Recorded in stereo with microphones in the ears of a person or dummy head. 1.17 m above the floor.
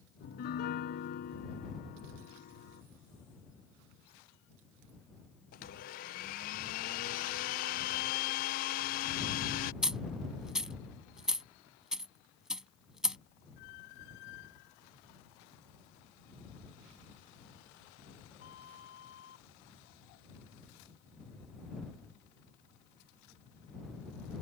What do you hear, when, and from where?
0.2 s a piano: 60° left (ahead or behind)
5.5 s a blender: 45° left (ahead or behind)
9.8 s a dropped coin: 5° right (ahead or behind)
13.6 s a squeak: 65° left (ahead or behind)
18.4 s a flute: 70° left (ahead or behind)